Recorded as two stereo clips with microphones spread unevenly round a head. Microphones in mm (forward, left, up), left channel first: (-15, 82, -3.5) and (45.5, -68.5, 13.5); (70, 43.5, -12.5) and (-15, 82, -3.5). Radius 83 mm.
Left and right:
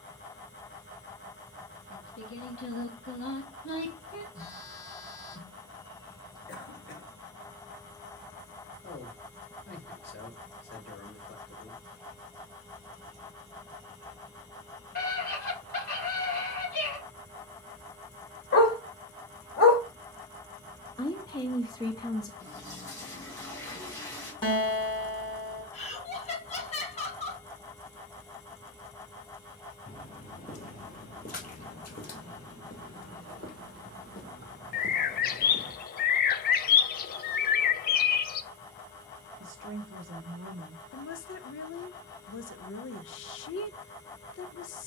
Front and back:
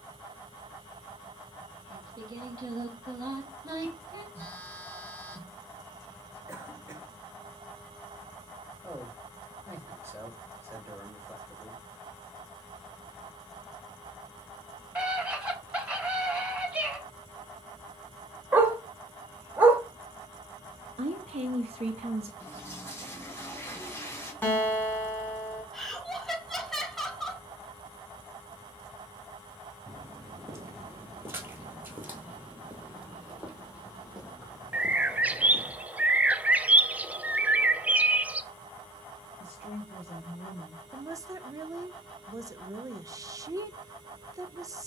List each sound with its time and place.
1.9 s singing: 110° left, 1.6 m
4.3 s a phone buzzing: 45° left, 1.4 m
6.5 s a cough: 95° left, 2.5 m
8.8 s a man speaking: 90° left, 4 m
14.9 s a scream: 80° left, 3.5 m
18.5 s a dog barking: 90° left, 2 m
21.0 s a woman speaking: 175° left, 0.5 m
22.4 s a toilet flushing: 40° left, 2 m
24.4 s a guitar: 50° left, 2.5 m
25.7 s laughter: 65° left, 1.7 m
29.9 s footsteps: 155° left, 1.5 m; by 35.7 s 75° left, 3.5 m
34.7 s a bird: 80° left, 0.5 m
39.4 s a woman speaking: 50° right, 0.5 m
40.9 s a woman speaking: 100° left, 0.5 m